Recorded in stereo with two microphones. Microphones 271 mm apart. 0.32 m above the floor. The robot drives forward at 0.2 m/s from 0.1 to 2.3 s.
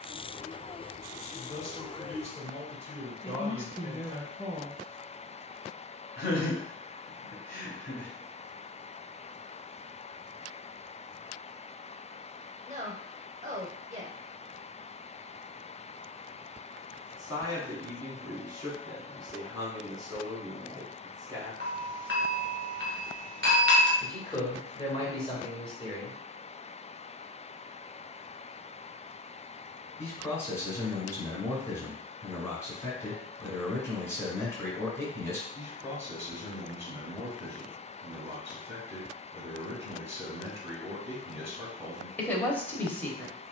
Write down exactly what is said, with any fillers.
Thus will produce the multitude of godly. It must be very full. No. Oh, yeah. Sigh after eating fruit shook them as they hung in the solar moonlight and scat. If you cook, there might be something in this theory. These processes are known as metamorphism, and the rocks affected, whether originally sedimentary or igneous. These processes are known as metamorphism, and the rocks affected, whether originally sedimentary or igneous, are called. If it was to be secret,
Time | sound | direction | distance
1.3 | a man speaking | 25° left (ahead or behind) | 1.4 m
3.2 | a woman speaking | 10° right (ahead or behind) | 0.9 m
6.2 | laughter | 40° left (ahead or behind) | 1.9 m
12.7 | a woman speaking | 25° right (ahead or behind) | 0.9 m
17.1 | a man speaking | 15° right (ahead or behind) | 2 m
21.6 | a doorbell | 35° right (ahead or behind) | 1.5 m
24.0 | a man speaking | 20° left (ahead or behind) | 1.5 m
30.0 | a man speaking | 10° left (ahead or behind) | 1.4 m
35.5 | a man speaking | 10° right (ahead or behind) | 1.8 m
42.2 | a woman speaking | 5° left (ahead or behind) | 1.0 m